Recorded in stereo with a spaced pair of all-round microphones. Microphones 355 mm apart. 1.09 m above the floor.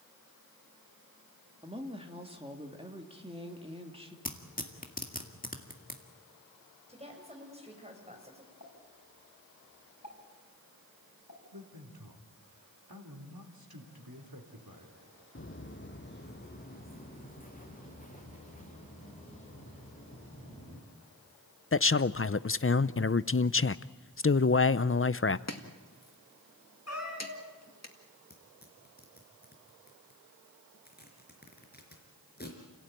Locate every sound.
1.6 s a woman speaking: 15° right (ahead or behind), 2.5 m
4.2 s tearing paper: 25° left (ahead or behind), 2 m
6.9 s a woman speaking: 15° right (ahead or behind), 5.5 m
8.6 s a pop: 60° left (ahead or behind), 7 m
11.5 s a man speaking: 80° right, 3 m
15.3 s footsteps: 35° left (ahead or behind), 1.7 m; by 20.8 s 15° left (ahead or behind), 8 m
21.7 s a man speaking: 35° left (ahead or behind), 0.5 m
25.5 s chopping: 45° left (ahead or behind), 2.0 m
26.9 s a cat meowing: 45° left (ahead or behind), 5.5 m
28.3 s tearing paper: 25° left (ahead or behind), 4.5 m